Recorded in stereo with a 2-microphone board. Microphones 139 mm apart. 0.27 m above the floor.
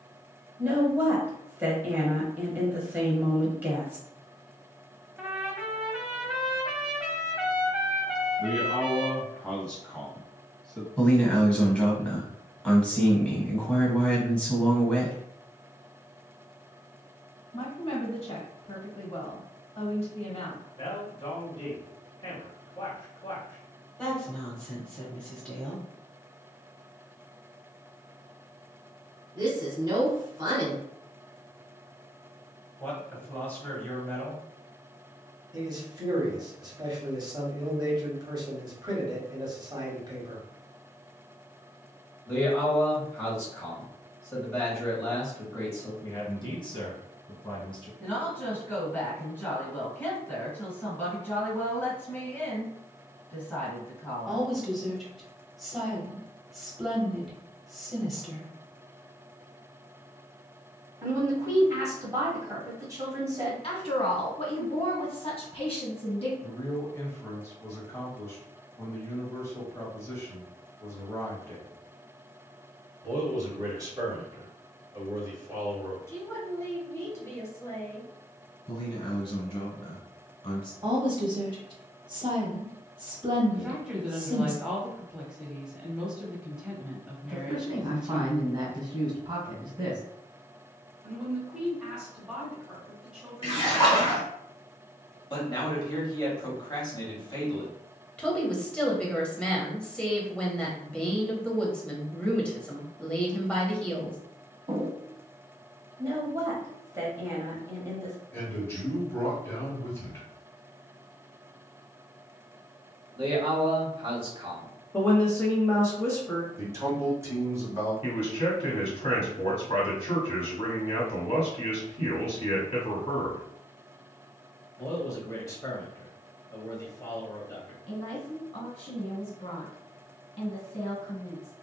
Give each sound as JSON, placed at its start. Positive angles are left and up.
{"t": 0.6, "sound": "a woman speaking", "side_deg": -15, "distance_m": 1.3}
{"t": 5.2, "sound": "a trumpet", "side_deg": -10, "distance_m": 0.9}
{"t": 8.4, "sound": "a man speaking", "side_deg": 5, "distance_m": 1.6}
{"t": 11.0, "sound": "a man speaking", "side_deg": 10, "distance_m": 1.2}
{"t": 17.5, "sound": "a woman speaking", "side_deg": 45, "distance_m": 1.5}
{"t": 20.8, "sound": "a man speaking", "side_deg": 40, "distance_m": 1.2}
{"t": 24.0, "sound": "a woman speaking", "side_deg": 10, "distance_m": 1.1}
{"t": 29.4, "sound": "a woman speaking", "side_deg": -35, "distance_m": 1.9}
{"t": 32.8, "sound": "a man speaking", "side_deg": 15, "distance_m": 1.0}
{"t": 35.5, "sound": "a man speaking", "side_deg": -30, "distance_m": 1.3}
{"t": 42.3, "sound": "a man speaking", "side_deg": 20, "distance_m": 1.0}
{"t": 46.0, "sound": "a man speaking", "side_deg": 35, "distance_m": 1.9}
{"t": 48.0, "sound": "a woman speaking", "side_deg": 15, "distance_m": 1.6}
{"t": 54.3, "sound": "a woman speaking", "side_deg": 0, "distance_m": 1.1}
{"t": 61.0, "sound": "a woman speaking", "side_deg": -25, "distance_m": 1.3}
{"t": 63.6, "sound": "a woman speaking", "side_deg": 45, "distance_m": 1.8}
{"t": 66.4, "sound": "a man speaking", "side_deg": 20, "distance_m": 1.1}
{"t": 73.0, "sound": "a man speaking", "side_deg": -30, "distance_m": 1.3}
{"t": 76.1, "sound": "a woman speaking", "side_deg": 20, "distance_m": 1.0}
{"t": 78.7, "sound": "a man speaking", "side_deg": 40, "distance_m": 1.8}
{"t": 80.8, "sound": "a woman speaking", "side_deg": -35, "distance_m": 1.1}
{"t": 83.5, "sound": "a woman speaking", "side_deg": -5, "distance_m": 1.1}
{"t": 87.2, "sound": "a man speaking", "side_deg": -35, "distance_m": 1.7}
{"t": 91.0, "sound": "a woman speaking", "side_deg": -10, "distance_m": 1.3}
{"t": 93.4, "sound": "a splash", "side_deg": 40, "distance_m": 1.6}
{"t": 95.3, "sound": "a man speaking", "side_deg": 35, "distance_m": 1.4}
{"t": 98.2, "sound": "a woman speaking", "side_deg": 10, "distance_m": 0.9}
{"t": 104.7, "sound": "footsteps", "side_deg": -45, "distance_m": 1.4}
{"t": 106.0, "sound": "a woman speaking", "side_deg": -25, "distance_m": 1.1}
{"t": 108.3, "sound": "a man speaking", "side_deg": 20, "distance_m": 1.6}
{"t": 113.2, "sound": "a man speaking", "side_deg": -40, "distance_m": 1.2}
{"t": 114.9, "sound": "a woman speaking", "side_deg": 20, "distance_m": 1.1}
{"t": 116.6, "sound": "a man speaking", "side_deg": -20, "distance_m": 1.8}
{"t": 118.0, "sound": "a man speaking", "side_deg": 50, "distance_m": 1.6}
{"t": 124.8, "sound": "a man speaking", "side_deg": 25, "distance_m": 0.9}
{"t": 127.9, "sound": "a woman speaking", "side_deg": 45, "distance_m": 1.8}